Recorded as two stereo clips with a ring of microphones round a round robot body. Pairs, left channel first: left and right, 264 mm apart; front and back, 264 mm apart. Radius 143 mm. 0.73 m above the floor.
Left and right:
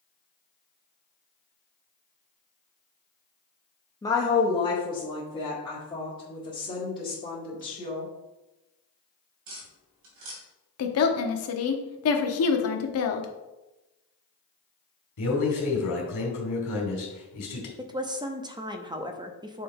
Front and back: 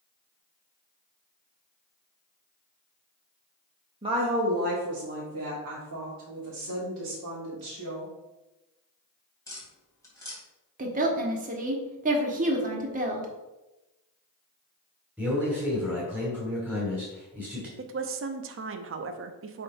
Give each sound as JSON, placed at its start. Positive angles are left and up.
{"t": 4.0, "sound": "a woman speaking", "azimuth_deg": 140, "distance_m": 1.0}
{"t": 9.5, "sound": "tapping", "azimuth_deg": -80, "distance_m": 3.0}
{"t": 10.8, "sound": "a woman speaking", "azimuth_deg": 120, "distance_m": 1.1}
{"t": 15.2, "sound": "a man speaking", "azimuth_deg": 95, "distance_m": 3.0}
{"t": 17.8, "sound": "a woman speaking", "azimuth_deg": -160, "distance_m": 0.7}